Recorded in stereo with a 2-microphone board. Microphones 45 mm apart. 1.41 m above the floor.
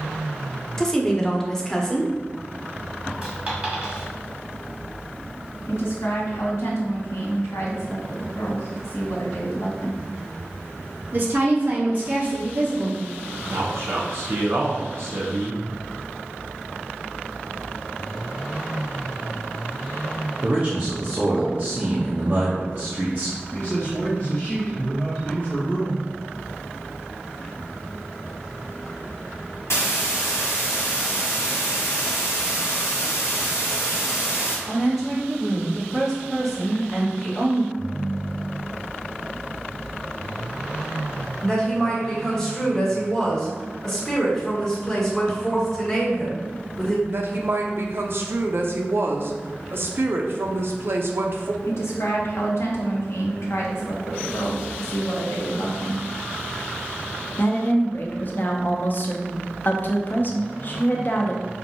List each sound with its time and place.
0.8 s a woman speaking: 15° left (ahead or behind), 0.8 m
3.2 s a dropped coin: 25° right (ahead or behind), 1.3 m
5.7 s a woman speaking: 80° left, 1.8 m
11.1 s a woman speaking: 45° right (ahead or behind), 0.8 m
13.5 s a man speaking: 70° right (ahead or behind), 1.1 m
20.4 s a man speaking: 35° right (ahead or behind), 0.8 m
23.5 s a man speaking: 30° left (ahead or behind), 1.0 m
29.7 s a hiss: 75° left (ahead or behind), 1.4 m
34.7 s a woman speaking: 10° right (ahead or behind), 1.6 m
37.7 s a ringtone: 55° left (ahead or behind), 1.4 m
41.4 s a woman speaking: 10° left (ahead or behind), 1.6 m
47.1 s a woman speaking: 55° right (ahead or behind), 0.6 m
51.6 s a woman speaking: 65° left (ahead or behind), 1.0 m
57.4 s a woman speaking: 45° left (ahead or behind), 0.6 m